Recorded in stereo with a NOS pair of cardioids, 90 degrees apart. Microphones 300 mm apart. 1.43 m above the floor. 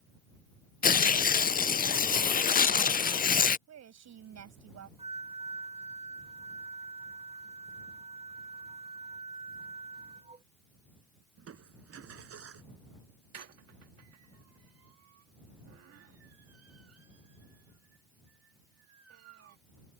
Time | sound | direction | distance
0.8 | tearing paper | 30° left | ?
3.7 | a woman speaking | 60° right | ?
5.0 | a flute | 20° right | ?
11.4 | crushing | 50° right | ?
13.3 | a squeak | 55° right | ?